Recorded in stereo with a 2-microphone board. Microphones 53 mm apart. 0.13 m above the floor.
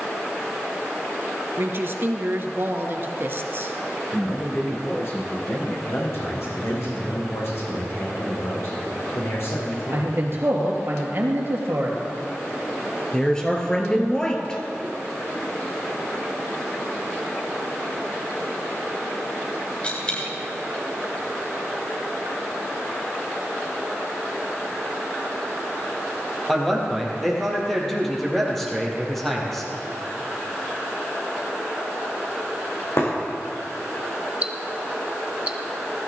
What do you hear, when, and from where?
1.6 s a woman speaking: 45° right (ahead or behind), 1.6 m
4.1 s a man speaking: 55° left (ahead or behind), 5.5 m
5.9 s a man speaking: 60° left (ahead or behind), 7 m
9.9 s a man speaking: 45° right (ahead or behind), 3.5 m
13.1 s a man speaking: 15° left (ahead or behind), 2.5 m
19.8 s a dropped coin: 25° left (ahead or behind), 7 m
26.5 s a man speaking: 5° left (ahead or behind), 4.5 m
33.0 s breaking glass: 80° left, 6 m
34.4 s ticking: 25° right (ahead or behind), 1.3 m